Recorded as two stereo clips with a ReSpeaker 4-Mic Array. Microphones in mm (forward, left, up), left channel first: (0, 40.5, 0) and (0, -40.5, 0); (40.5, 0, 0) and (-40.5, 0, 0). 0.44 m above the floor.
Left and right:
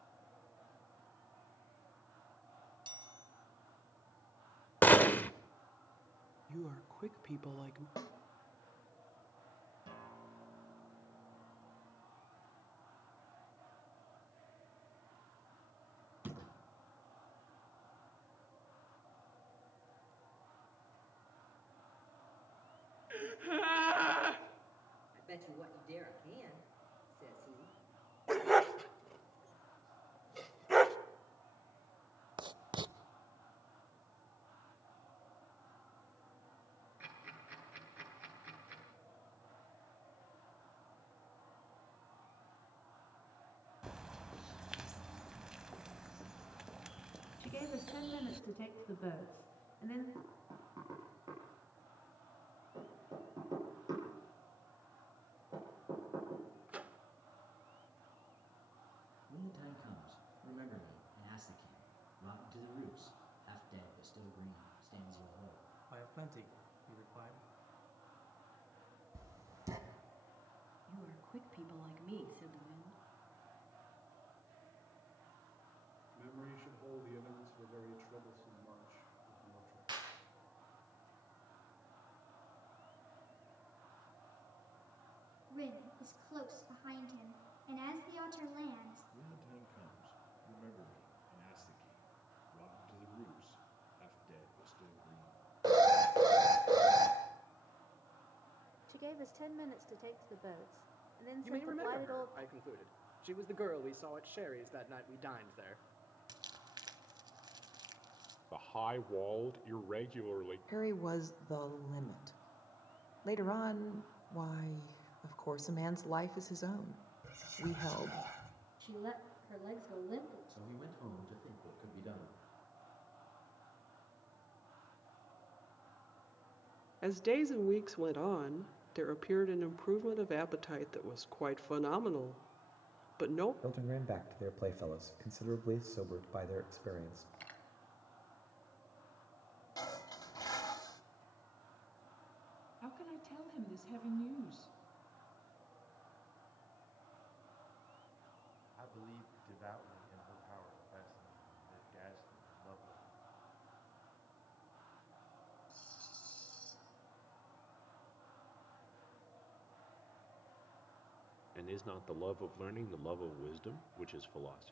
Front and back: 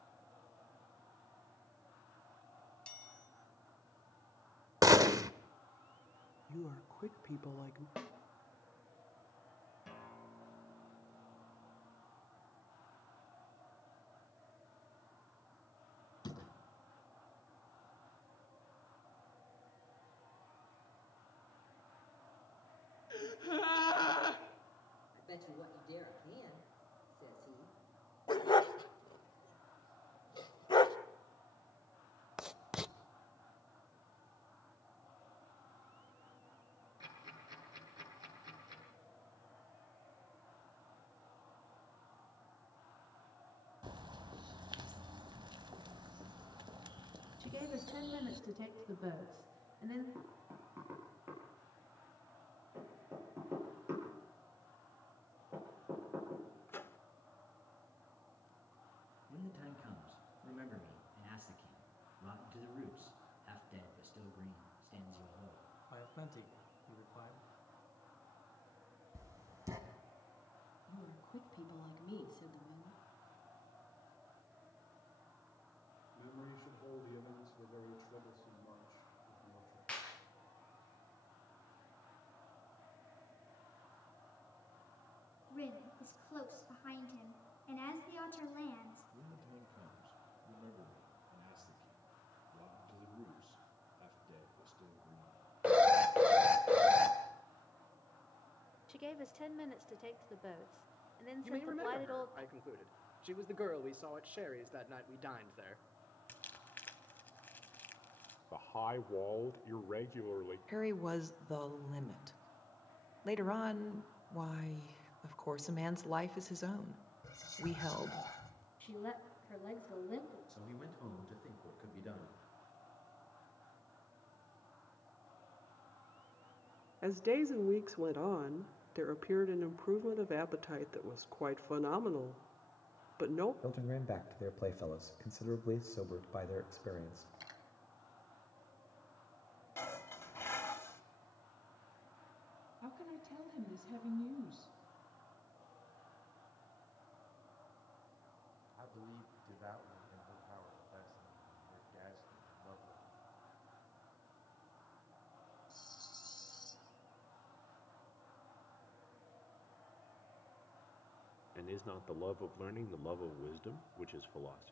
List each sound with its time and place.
2.9 s a chime: 80° right, 3 m
4.8 s a gunshot: 155° left, 0.7 m
6.5 s a woman speaking: 5° left, 0.9 m
8.0 s a snare drum: 105° left, 1.5 m
9.9 s a guitar: 90° right, 6 m
16.2 s a door slam: 30° right, 10 m
23.1 s a gasp: 20° right, 1.4 m
25.1 s a man speaking: 35° right, 7 m
28.3 s a dog barking: straight ahead, 1.0 m
32.4 s writing: 100° right, 0.6 m
37.0 s ticking: 155° right, 8.5 m
43.8 s a bird: 170° right, 0.7 m
47.4 s a woman speaking: 155° left, 4.5 m
50.1 s knocking: 125° right, 8 m
56.7 s a microwave: 30° right, 0.6 m
59.3 s a man speaking: 115° right, 6.5 m
65.9 s a man speaking: 40° right, 3 m
69.2 s writing: 135° right, 3.5 m
70.9 s a woman speaking: 20° right, 3 m
76.2 s a man speaking: 35° right, 9 m
79.9 s a clap: 75° right, 6 m
85.5 s a woman speaking: 65° right, 5.5 m
89.1 s a man speaking: 175° right, 8.5 m
95.6 s an alarm: 110° right, 3.5 m
98.9 s a woman speaking: 100° right, 1.2 m
101.4 s a man speaking: 130° right, 1.1 m
106.3 s crumpling: 65° right, 1.2 m
108.5 s a man speaking: 20° left, 0.9 m
110.7 s a woman speaking: 90° left, 1.5 m
117.2 s whispering: 40° right, 3 m
118.8 s a woman speaking: 70° right, 4.5 m
120.5 s a man speaking: 85° right, 7.5 m
127.0 s a woman speaking: straight behind, 0.9 m
133.6 s a man speaking: 45° right, 1.4 m
137.3 s cutlery clinking: 160° left, 1.5 m
139.8 s dishes clattering: 55° left, 1.5 m
142.8 s a woman speaking: 175° left, 4 m
148.8 s a man speaking: 165° right, 3.5 m
155.7 s a rattle: 15° left, 2 m
161.6 s a man speaking: 25° left, 0.8 m